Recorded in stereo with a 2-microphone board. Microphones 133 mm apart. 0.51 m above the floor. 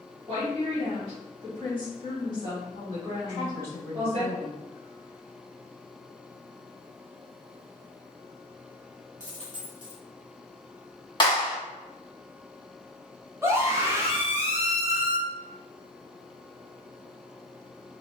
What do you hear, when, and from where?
0.3 s a woman speaking: 45° right (ahead or behind), 2.0 m
3.2 s a woman speaking: 20° left (ahead or behind), 1.1 m
9.2 s a dropped coin: 55° right (ahead or behind), 1.5 m
11.2 s a clap: 30° left (ahead or behind), 0.9 m
13.4 s a scream: 20° right (ahead or behind), 0.9 m